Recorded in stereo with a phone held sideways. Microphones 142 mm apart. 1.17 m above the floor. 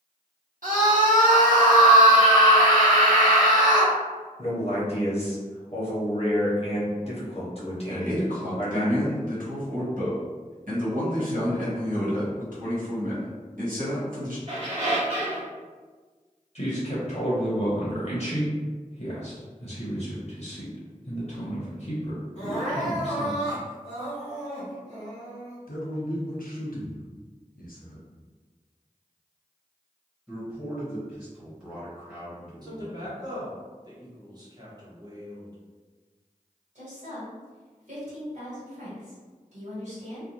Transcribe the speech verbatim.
Noble ideas, although rare and difficult to at attain. eight o'clock, Are they men the twelve-oared boat, and the one they found at Leota with twenty-four men, and set out for the... She is kept tolerably well under, ain't she? He asked, as he resumed his seat, in the tone of a keeper who had himself. There will be much shooting, he said. The report of the pistol brought a crowd into the Some room. tobacco, the Eagle's captor wailed. Just so. Fifteen thousand francs. Do you understand?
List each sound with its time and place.
0.6 s a scream: 70° right (ahead or behind), 1.0 m
4.4 s a man speaking: 45° left (ahead or behind), 0.8 m
7.9 s a man speaking: 75° right (ahead or behind), 1.2 m
14.5 s a squeak: 45° right (ahead or behind), 1.3 m
16.6 s a man speaking: 45° left (ahead or behind), 0.7 m
22.4 s crying: 55° right (ahead or behind), 1.2 m
25.7 s a man speaking: 85° left, 0.8 m
30.3 s a man speaking: centre (ahead or behind), 1.3 m
32.6 s a man speaking: 30° right (ahead or behind), 1.0 m
36.8 s a woman speaking: 55° right (ahead or behind), 1.5 m